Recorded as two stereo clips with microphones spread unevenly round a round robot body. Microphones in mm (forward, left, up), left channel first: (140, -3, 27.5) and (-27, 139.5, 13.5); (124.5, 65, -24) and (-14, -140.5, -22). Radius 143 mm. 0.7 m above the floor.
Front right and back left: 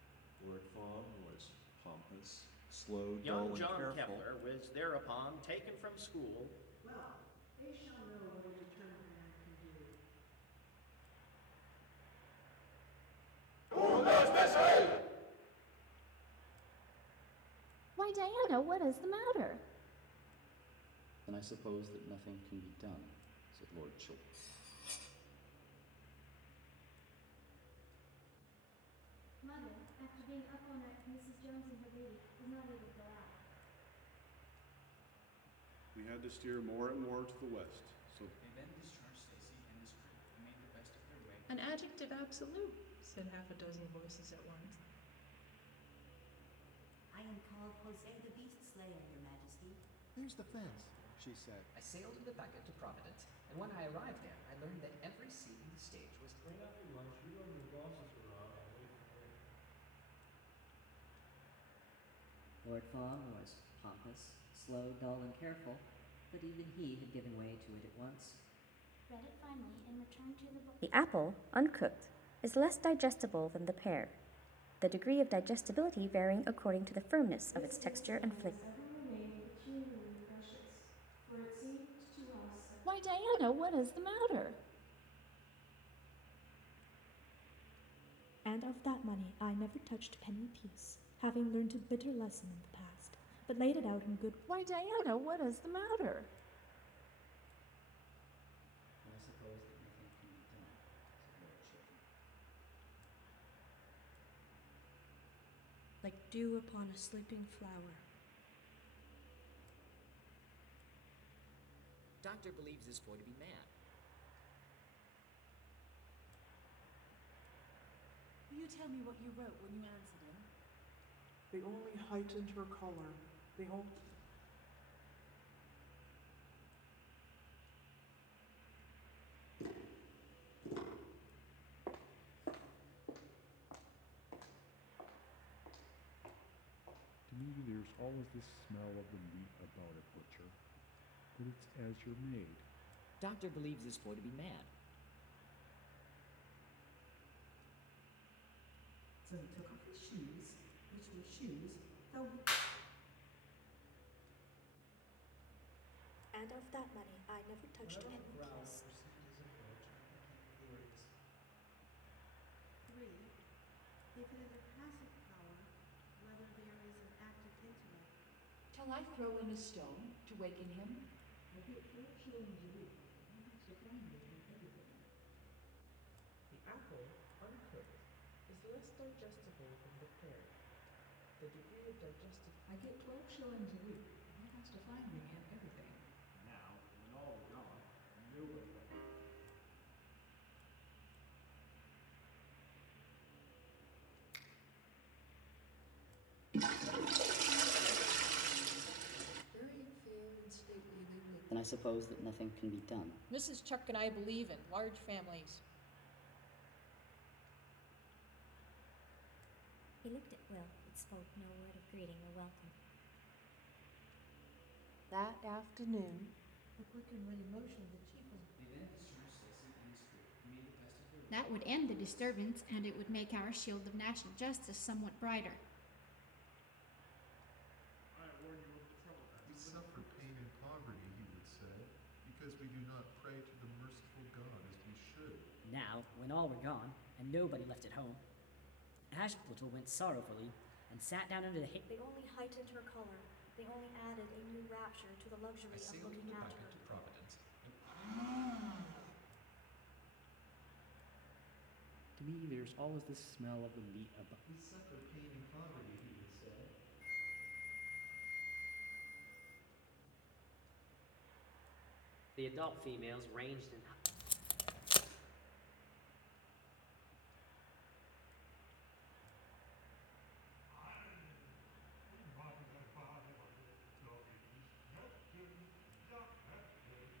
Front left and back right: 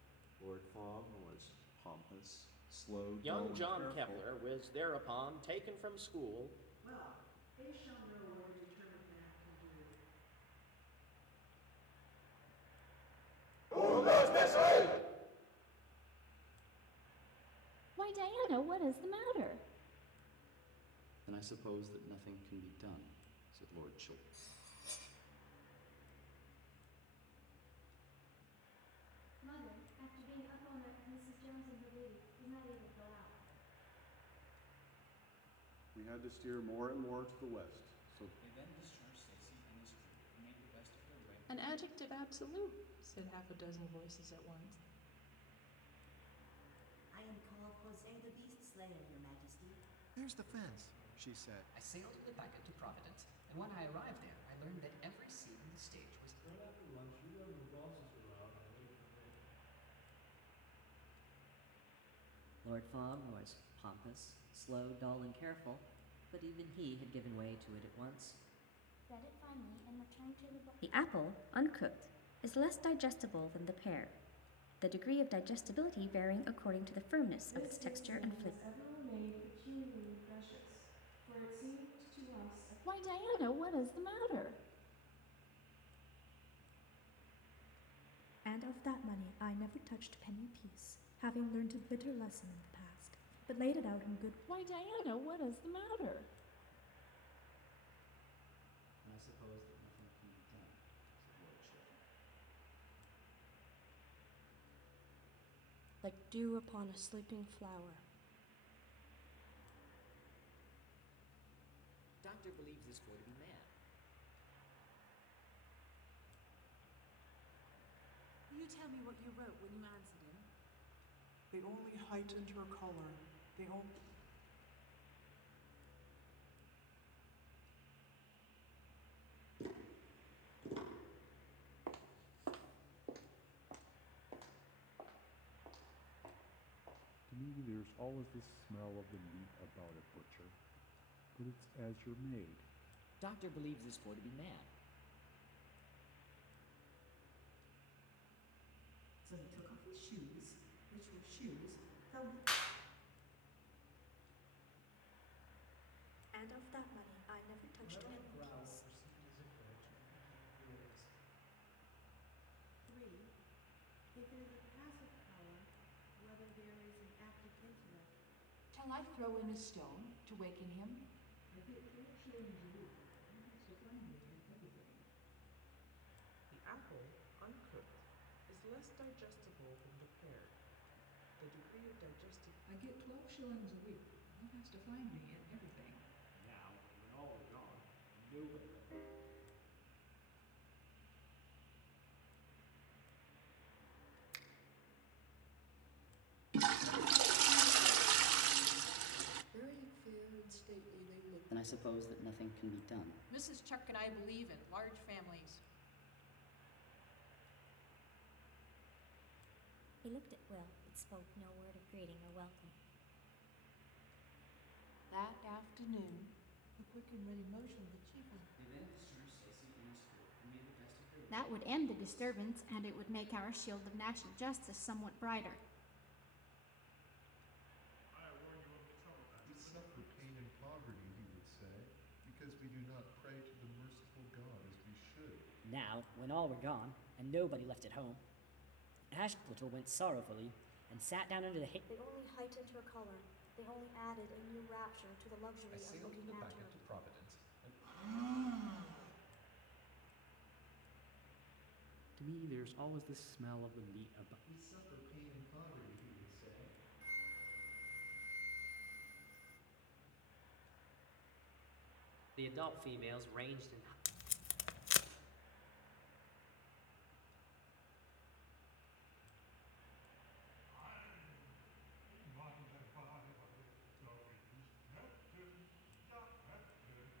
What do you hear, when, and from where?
0.4 s a man speaking: 25° right, 2.5 m; by 4.2 s 115° left, 1.1 m
3.2 s a man speaking: 55° right, 1.8 m
6.8 s a woman speaking: 100° right, 9 m
13.7 s a shout: 20° right, 3 m
18.0 s a woman speaking: 175° right, 0.6 m
21.3 s a man speaking: 155° right, 1.4 m
24.3 s cutlery clinking: 20° right, 9 m
29.4 s a woman speaking: 30° right, 8 m
36.0 s a man speaking: 160° left, 1.4 m
38.4 s a man speaking: 10° right, 4.5 m
41.5 s a woman speaking: 15° right, 2.5 m
47.1 s a man speaking: 45° right, 9.5 m
50.2 s a man speaking: 110° right, 0.9 m
51.7 s a man speaking: 140° right, 4 m
56.4 s a man speaking: 5° right, 8 m
62.6 s a man speaking: 95° right, 1.2 m
69.1 s a woman speaking: 20° right, 4.5 m
70.8 s a woman speaking: 65° left, 0.8 m
77.5 s a woman speaking: 80° right, 6 m
82.8 s a woman speaking: 110° left, 0.9 m
88.5 s a woman speaking: 15° left, 1.0 m
94.5 s a woman speaking: 95° left, 0.6 m
99.0 s a man speaking: 95° right, 6.5 m
106.0 s a woman speaking: 60° right, 0.9 m
112.2 s a man speaking: 115° left, 1.1 m
118.5 s a woman speaking: 165° right, 1.5 m
121.5 s a woman speaking: 135° right, 2.5 m
123.9 s a pop: 165° right, 4.5 m
129.6 s tapping: 55° right, 7.5 m
131.9 s footsteps: 140° right, 1.4 m; by 137.0 s 50° right, 8 m
137.3 s a man speaking: 20° right, 0.7 m
143.2 s a man speaking: 10° left, 0.8 m
149.2 s a woman speaking: 80° right, 7 m
152.5 s a clap: 30° right, 7.5 m
156.3 s a woman speaking: 20° left, 2 m
157.8 s a man speaking: 5° right, 10 m
162.9 s a woman speaking: 25° right, 9.5 m
168.7 s a woman speaking: 160° right, 3 m
171.5 s a woman speaking: 10° left, 8 m
176.5 s a woman speaking: 105° right, 2.5 m
182.7 s a woman speaking: 70° right, 5.5 m
186.3 s a man speaking: 120° right, 7 m
188.9 s a piano: 140° left, 1.3 m
194.3 s a finger snap: 110° right, 2 m
196.5 s a toilet flushing: 155° right, 0.6 m
199.5 s a woman speaking: 85° right, 3 m
201.5 s a man speaking: 20° left, 1.5 m
203.3 s a woman speaking: 75° left, 1.1 m
210.0 s a woman speaking: 75° right, 1.1 m
215.1 s a woman speaking: 65° left, 1.1 m
216.8 s a woman speaking: 140° right, 4 m
218.6 s a man speaking: 80° right, 9.5 m
221.3 s a woman speaking: 15° right, 0.9 m
228.1 s a man speaking: 110° right, 8 m
229.4 s a man speaking: straight behind, 3.5 m
235.6 s a man speaking: 70° right, 1.0 m
241.9 s a woman speaking: 20° right, 3.5 m
245.7 s a man speaking: 175° left, 3.5 m
247.8 s a blender: 165° right, 4.5 m
252.2 s a man speaking: 170° right, 0.9 m
254.5 s a man speaking: straight ahead, 7.5 m
257.0 s a flute: 95° right, 1.5 m
262.4 s a man speaking: 135° right, 2.0 m
264.1 s tape being pulled: 25° left, 0.7 m
270.7 s singing: 60° right, 6 m